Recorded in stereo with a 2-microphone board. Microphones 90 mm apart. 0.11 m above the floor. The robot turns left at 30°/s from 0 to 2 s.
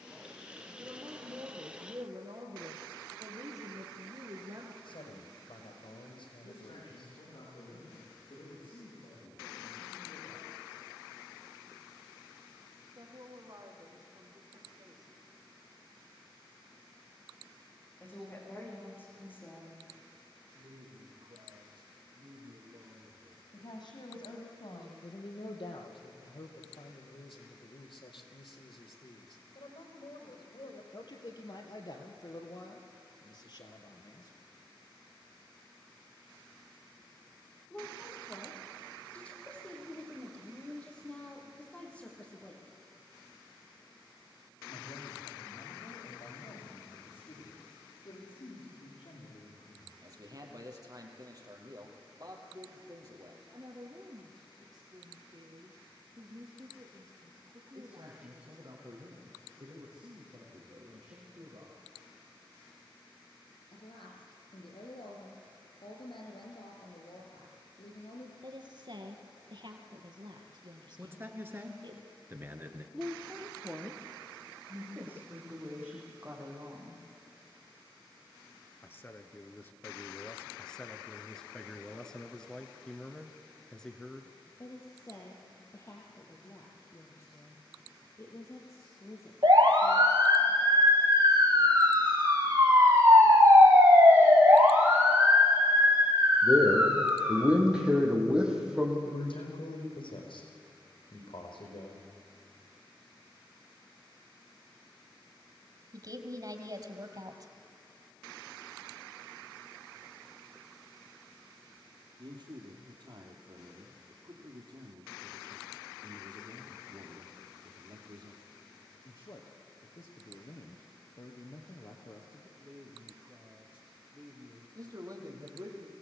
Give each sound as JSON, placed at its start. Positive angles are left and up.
{"t": 0.8, "sound": "a woman speaking", "azimuth_deg": -55, "distance_m": 2.0}
{"t": 4.8, "sound": "a man speaking", "side_deg": 70, "distance_m": 5.5}
{"t": 6.4, "sound": "a man speaking", "side_deg": 70, "distance_m": 8.5}
{"t": 12.9, "sound": "a woman speaking", "side_deg": -45, "distance_m": 5.0}
{"t": 18.0, "sound": "a woman speaking", "side_deg": 20, "distance_m": 7.0}
{"t": 20.6, "sound": "a man speaking", "side_deg": -60, "distance_m": 5.0}
{"t": 23.5, "sound": "a woman speaking", "side_deg": 65, "distance_m": 3.5}
{"t": 25.0, "sound": "a man speaking", "side_deg": 65, "distance_m": 3.0}
{"t": 29.6, "sound": "a woman speaking", "side_deg": 65, "distance_m": 4.5}
{"t": 30.9, "sound": "a man speaking", "side_deg": 55, "distance_m": 2.5}
{"t": 37.7, "sound": "a woman speaking", "side_deg": 15, "distance_m": 4.5}
{"t": 44.7, "sound": "a man speaking", "side_deg": 80, "distance_m": 7.5}
{"t": 50.0, "sound": "a man speaking", "side_deg": -45, "distance_m": 3.5}
{"t": 53.5, "sound": "a woman speaking", "side_deg": -40, "distance_m": 2.0}
{"t": 57.7, "sound": "a man speaking", "side_deg": -45, "distance_m": 6.0}
{"t": 63.7, "sound": "a woman speaking", "side_deg": 65, "distance_m": 5.5}
{"t": 68.4, "sound": "a woman speaking", "side_deg": -55, "distance_m": 3.0}
{"t": 71.0, "sound": "a man speaking", "side_deg": -25, "distance_m": 1.8}
{"t": 72.9, "sound": "a woman speaking", "side_deg": -5, "distance_m": 1.7}
{"t": 74.7, "sound": "a woman speaking", "side_deg": -20, "distance_m": 5.5}
{"t": 78.8, "sound": "a man speaking", "side_deg": 25, "distance_m": 1.3}
{"t": 80.6, "sound": "a man speaking", "side_deg": 10, "distance_m": 1.6}
{"t": 84.6, "sound": "a woman speaking", "side_deg": 35, "distance_m": 2.5}
{"t": 89.4, "sound": "a siren", "side_deg": -60, "distance_m": 3.5}
{"t": 96.4, "sound": "a man speaking", "side_deg": -10, "distance_m": 4.0}
{"t": 99.0, "sound": "a man speaking", "side_deg": 75, "distance_m": 5.5}
{"t": 105.9, "sound": "a woman speaking", "side_deg": -45, "distance_m": 2.5}
{"t": 112.2, "sound": "a man speaking", "side_deg": -60, "distance_m": 3.0}
{"t": 119.0, "sound": "a man speaking", "side_deg": 45, "distance_m": 2.0}
{"t": 122.6, "sound": "a man speaking", "side_deg": -15, "distance_m": 3.0}
{"t": 124.8, "sound": "a man speaking", "side_deg": -40, "distance_m": 3.5}